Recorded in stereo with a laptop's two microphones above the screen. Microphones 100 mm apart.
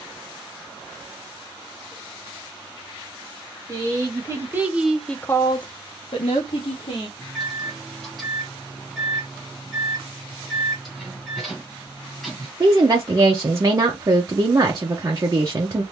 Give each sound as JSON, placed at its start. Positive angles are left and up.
{"t": 3.7, "sound": "a woman speaking", "side_deg": -35, "distance_m": 1.4}
{"t": 7.2, "sound": "a microwave", "side_deg": 0, "distance_m": 1.0}
{"t": 12.6, "sound": "a woman speaking", "side_deg": -35, "distance_m": 0.8}